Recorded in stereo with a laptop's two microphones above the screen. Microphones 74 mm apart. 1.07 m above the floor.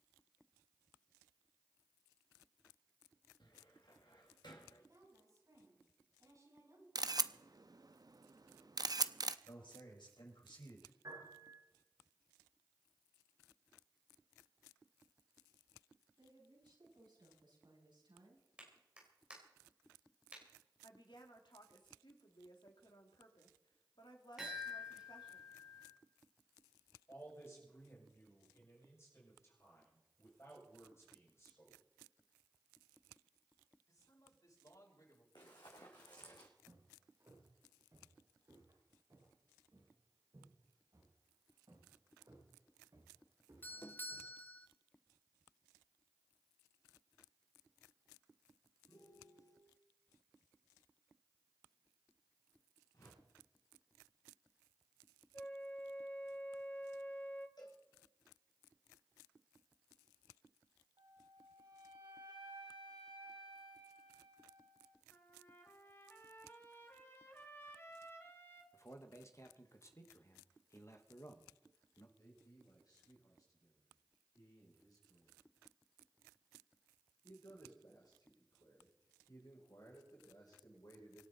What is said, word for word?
Belisarius then proceeded. They had reached the post office by this time. I began our talk as stupidly as I could on purpose, but I've left my confession. All this Brienne knew in an instant of time, without words being spoken. To sum up this long rigmarole. Before the base captain could speak to him, he left the room. No. They'd be like sweethearts together, he and his girl. He had done his best, he declared. He had inquired at the desk and waited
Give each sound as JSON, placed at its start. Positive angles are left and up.
{"t": 3.4, "sound": "a cupboard door", "side_deg": 75, "distance_m": 2.0}
{"t": 4.8, "sound": "a woman speaking", "side_deg": -50, "distance_m": 8.5}
{"t": 7.0, "sound": "a camera shutter", "side_deg": -55, "distance_m": 0.6}
{"t": 9.4, "sound": "a man speaking", "side_deg": 85, "distance_m": 5.0}
{"t": 11.0, "sound": "a piano", "side_deg": -50, "distance_m": 10.0}
{"t": 16.2, "sound": "a woman speaking", "side_deg": -85, "distance_m": 7.5}
{"t": 18.6, "sound": "a clap", "side_deg": -15, "distance_m": 3.5}
{"t": 20.8, "sound": "a woman speaking", "side_deg": 80, "distance_m": 2.5}
{"t": 24.4, "sound": "a chime", "side_deg": -5, "distance_m": 4.5}
{"t": 27.1, "sound": "a man speaking", "side_deg": 35, "distance_m": 6.5}
{"t": 33.9, "sound": "a man speaking", "side_deg": 50, "distance_m": 5.5}
{"t": 35.4, "sound": "running footsteps", "side_deg": 75, "distance_m": 4.5}
{"t": 36.7, "sound": "footsteps", "side_deg": -55, "distance_m": 9.0}
{"t": 43.6, "sound": "a doorbell", "side_deg": 25, "distance_m": 0.8}
{"t": 48.9, "sound": "a piano", "side_deg": 55, "distance_m": 7.5}
{"t": 52.9, "sound": "a whoosh", "side_deg": 55, "distance_m": 5.5}
{"t": 55.3, "sound": "a flute", "side_deg": 25, "distance_m": 1.8}
{"t": 57.6, "sound": "a cowbell", "side_deg": 65, "distance_m": 3.5}
{"t": 61.0, "sound": "a flute", "side_deg": -75, "distance_m": 2.0}
{"t": 65.1, "sound": "a trumpet", "side_deg": 30, "distance_m": 1.4}
{"t": 68.7, "sound": "a man speaking", "side_deg": 40, "distance_m": 1.3}
{"t": 72.2, "sound": "a man speaking", "side_deg": 55, "distance_m": 6.5}
{"t": 77.2, "sound": "a man speaking", "side_deg": 65, "distance_m": 8.0}